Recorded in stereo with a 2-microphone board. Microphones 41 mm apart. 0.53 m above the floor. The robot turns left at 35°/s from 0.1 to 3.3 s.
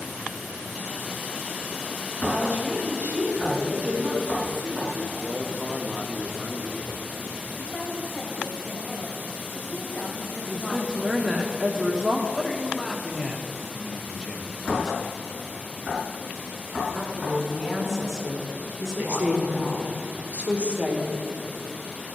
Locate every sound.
2.3 s a woman speaking: 80° right, 1.6 m; by 5.1 s 115° right, 1.6 m
5.2 s a man speaking: 30° right (ahead or behind), 0.7 m
7.6 s a woman speaking: 35° left (ahead or behind), 2 m
10.5 s a woman speaking: 20° right (ahead or behind), 0.6 m
12.3 s a man speaking: centre (ahead or behind), 1.0 m
16.9 s a woman speaking: centre (ahead or behind), 1.2 m
18.9 s a woman speaking: 35° right (ahead or behind), 1.5 m